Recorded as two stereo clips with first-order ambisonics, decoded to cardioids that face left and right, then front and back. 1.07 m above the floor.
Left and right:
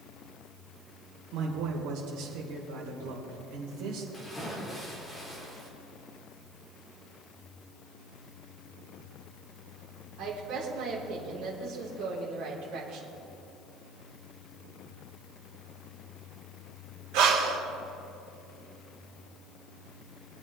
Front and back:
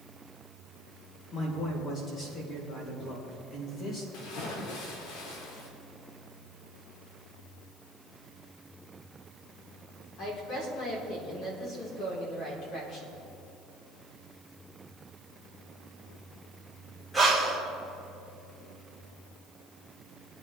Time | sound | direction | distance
1.3 | a man speaking | 60° right | 3.5 m
4.1 | a splash | 5° left | 2.5 m
10.2 | a woman speaking | 45° right | 3.5 m
17.1 | breathing | 85° right | 2.5 m